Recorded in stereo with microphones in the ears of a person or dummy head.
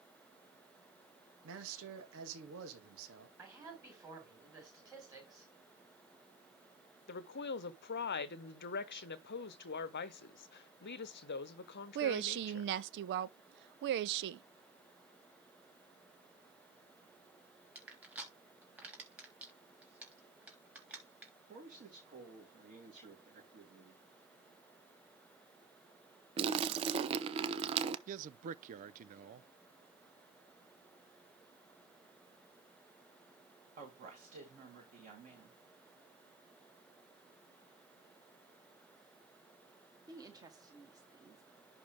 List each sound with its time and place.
1.4 s a man speaking: 80° right, 2.5 m
3.4 s a man speaking: 25° right (ahead or behind), 5 m
7.1 s a woman speaking: 55° left (ahead or behind), 0.8 m
11.9 s a woman speaking: 60° right (ahead or behind), 0.8 m
17.8 s crushing: 5° right (ahead or behind), 3 m
21.5 s a man speaking: 50° right (ahead or behind), 5 m
26.4 s a splash: 30° right (ahead or behind), 0.8 m
28.1 s a man speaking: 40° right (ahead or behind), 0.7 m
33.8 s a woman speaking: 45° right (ahead or behind), 5 m
40.1 s a woman speaking: 20° right (ahead or behind), 1.5 m